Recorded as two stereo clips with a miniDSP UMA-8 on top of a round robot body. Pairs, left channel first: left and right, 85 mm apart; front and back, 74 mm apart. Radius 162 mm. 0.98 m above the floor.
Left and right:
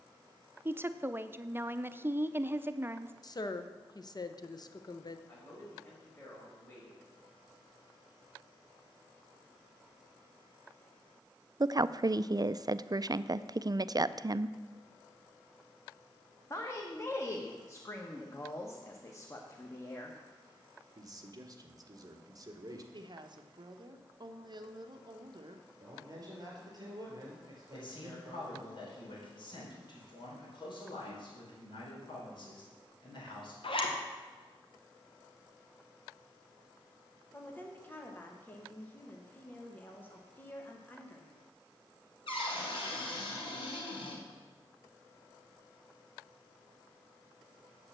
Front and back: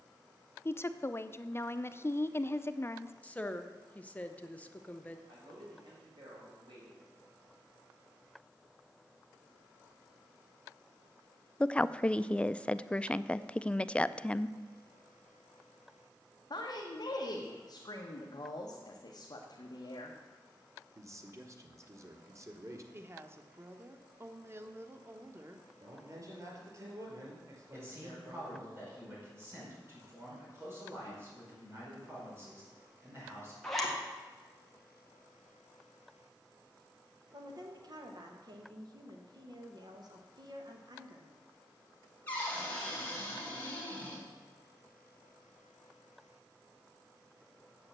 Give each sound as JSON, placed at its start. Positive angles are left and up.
{"t": 0.7, "sound": "a woman speaking", "azimuth_deg": -40, "distance_m": 0.7}
{"t": 3.2, "sound": "a woman speaking", "azimuth_deg": 70, "distance_m": 1.0}
{"t": 5.3, "sound": "a man speaking", "azimuth_deg": 155, "distance_m": 5.5}
{"t": 11.6, "sound": "a woman speaking", "azimuth_deg": -70, "distance_m": 0.5}
{"t": 16.5, "sound": "a woman speaking", "azimuth_deg": 35, "distance_m": 1.2}
{"t": 20.9, "sound": "a man speaking", "azimuth_deg": -135, "distance_m": 1.5}
{"t": 22.9, "sound": "a woman speaking", "azimuth_deg": -125, "distance_m": 1.1}
{"t": 25.8, "sound": "a man speaking", "azimuth_deg": -135, "distance_m": 4.5}
{"t": 27.7, "sound": "a man speaking", "azimuth_deg": 120, "distance_m": 5.0}
{"t": 33.6, "sound": "a zipper", "azimuth_deg": 90, "distance_m": 1.7}
{"t": 37.3, "sound": "a woman speaking", "azimuth_deg": 160, "distance_m": 1.5}
{"t": 42.3, "sound": "a cupboard door", "azimuth_deg": 75, "distance_m": 3.0}